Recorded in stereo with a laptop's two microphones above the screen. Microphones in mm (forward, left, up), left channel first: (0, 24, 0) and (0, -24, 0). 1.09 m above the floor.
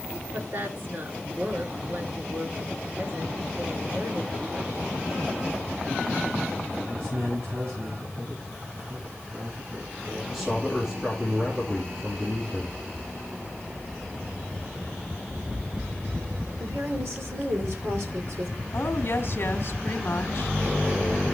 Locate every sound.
0.3 s a woman speaking: 45° right (ahead or behind), 2.5 m
6.8 s a man speaking: 50° right (ahead or behind), 6 m
10.3 s a man speaking: 5° right (ahead or behind), 2.5 m
16.6 s a woman speaking: 75° right (ahead or behind), 3.5 m
18.7 s a woman speaking: 50° left (ahead or behind), 1.5 m